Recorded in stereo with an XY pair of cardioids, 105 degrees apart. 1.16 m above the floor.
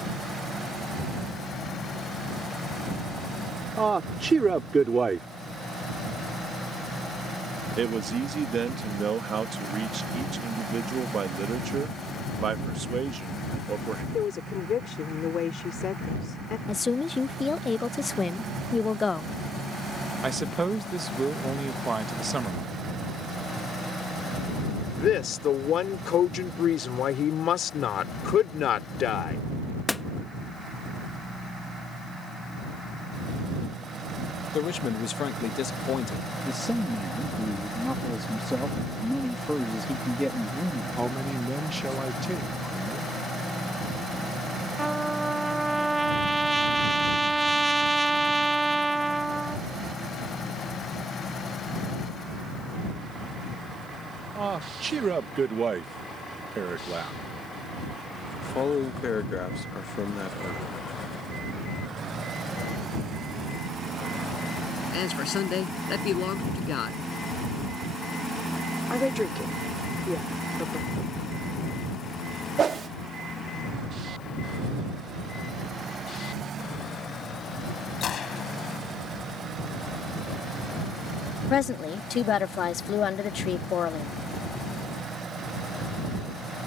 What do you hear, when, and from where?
3.8 s a man speaking: 30° right
7.8 s a man speaking: 50° right
14.1 s a woman speaking: 55° left
16.7 s a woman speaking: 25° left
20.2 s a man speaking: 30° right
24.9 s a woman speaking: 65° left
29.9 s a door slam: 15° left
34.5 s a man speaking: 65° left
36.5 s a man speaking: 5° left
41.0 s a man speaking: 5° right
44.8 s a trumpet: 15° right
54.4 s a man speaking: 40° right
58.4 s a man speaking: 45° left
64.9 s a man speaking: 65° left
68.9 s a woman speaking: 10° left
72.6 s a whoosh: 45° right
78.0 s a gunshot: 55° left
81.5 s a woman speaking: 60° left